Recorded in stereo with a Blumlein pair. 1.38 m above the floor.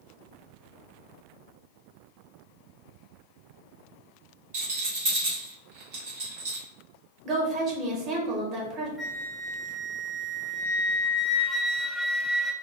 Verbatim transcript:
Go fetch me a sample of that pressure.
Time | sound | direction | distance
4.5 | a rattle | 50° right | 1.1 m
7.2 | a woman speaking | 35° right | 1.1 m
9.0 | a flute | straight ahead | 0.6 m